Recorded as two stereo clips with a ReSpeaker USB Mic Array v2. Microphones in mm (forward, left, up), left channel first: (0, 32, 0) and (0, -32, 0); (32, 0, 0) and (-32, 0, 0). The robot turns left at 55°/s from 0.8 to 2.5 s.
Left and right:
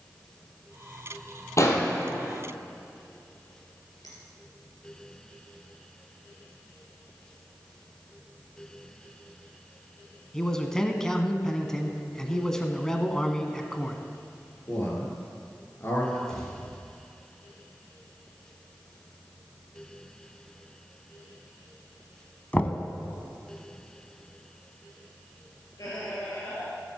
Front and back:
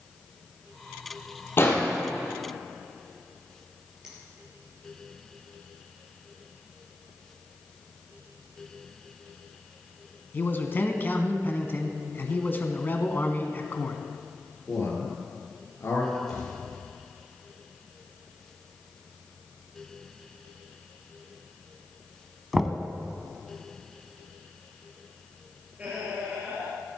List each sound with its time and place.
1.6 s an explosion: 50° left, 2.5 m; by 1.9 s 30° left, 2.5 m
4.0 s a finger snap: 100° left, 4 m
10.3 s a man speaking: 15° left, 1.2 m
14.7 s a man speaking: 40° left, 3.5 m
16.3 s a pop: 10° left, 5 m
22.5 s knocking: 95° left, 0.9 m
25.8 s laughter: 110° left, 3.5 m